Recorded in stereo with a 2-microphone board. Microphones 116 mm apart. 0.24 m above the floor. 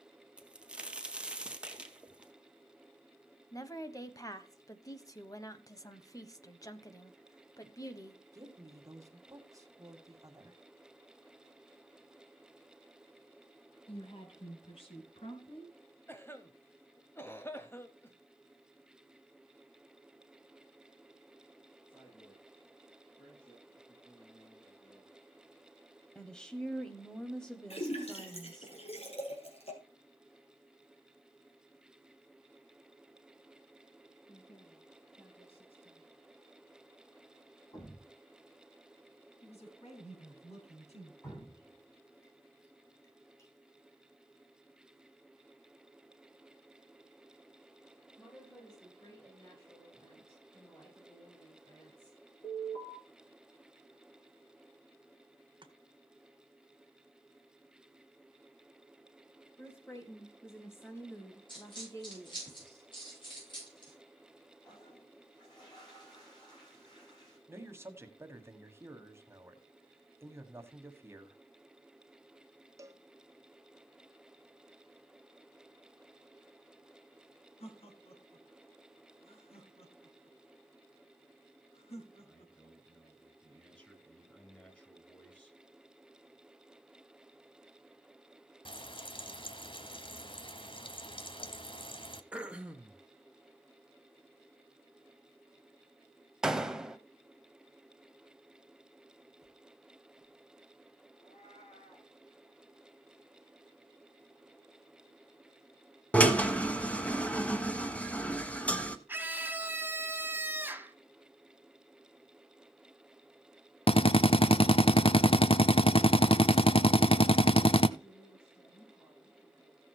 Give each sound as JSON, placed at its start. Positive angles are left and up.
{"t": 0.4, "sound": "a crack", "side_deg": -10, "distance_m": 1.2}
{"t": 3.5, "sound": "a woman speaking", "side_deg": 30, "distance_m": 1.1}
{"t": 8.3, "sound": "a woman speaking", "side_deg": -30, "distance_m": 1.7}
{"t": 13.9, "sound": "a woman speaking", "side_deg": 60, "distance_m": 3.5}
{"t": 16.1, "sound": "a cough", "side_deg": 20, "distance_m": 0.9}
{"t": 21.8, "sound": "a man speaking", "side_deg": 55, "distance_m": 9.5}
{"t": 26.1, "sound": "a woman speaking", "side_deg": 5, "distance_m": 1.1}
{"t": 27.7, "sound": "a splash", "side_deg": 65, "distance_m": 3.5}
{"t": 34.3, "sound": "a woman speaking", "side_deg": 65, "distance_m": 4.5}
{"t": 37.7, "sound": "a thud", "side_deg": 35, "distance_m": 2.0}
{"t": 39.4, "sound": "a woman speaking", "side_deg": 75, "distance_m": 6.5}
{"t": 41.2, "sound": "dripping", "side_deg": 30, "distance_m": 8.0}
{"t": 48.2, "sound": "a woman speaking", "side_deg": 30, "distance_m": 9.5}
{"t": 52.4, "sound": "an alarm", "side_deg": 60, "distance_m": 4.0}
{"t": 55.6, "sound": "chopping", "side_deg": -45, "distance_m": 1.7}
{"t": 59.6, "sound": "a woman speaking", "side_deg": 25, "distance_m": 1.6}
{"t": 61.5, "sound": "a dropped coin", "side_deg": 45, "distance_m": 7.5}
{"t": 64.6, "sound": "a toilet flushing", "side_deg": 40, "distance_m": 9.5}
{"t": 67.5, "sound": "a man speaking", "side_deg": -25, "distance_m": 1.4}
{"t": 72.8, "sound": "a cowbell", "side_deg": -30, "distance_m": 0.8}
{"t": 77.6, "sound": "laughter", "side_deg": 60, "distance_m": 3.0}
{"t": 82.2, "sound": "a man speaking", "side_deg": 15, "distance_m": 3.5}
{"t": 88.7, "sound": "frying", "side_deg": 50, "distance_m": 0.8}
{"t": 92.3, "sound": "throat clearing", "side_deg": -10, "distance_m": 1.0}
{"t": 96.4, "sound": "a door slam", "side_deg": -5, "distance_m": 0.9}
{"t": 99.4, "sound": "a whoosh", "side_deg": 75, "distance_m": 4.0}
{"t": 101.2, "sound": "a cat meowing", "side_deg": 80, "distance_m": 3.5}
{"t": 106.1, "sound": "a drill", "side_deg": 10, "distance_m": 1.2}
{"t": 109.1, "sound": "a scream", "side_deg": -20, "distance_m": 1.4}
{"t": 113.9, "sound": "a drill", "side_deg": 55, "distance_m": 0.6}
{"t": 118.0, "sound": "a woman speaking", "side_deg": 50, "distance_m": 9.5}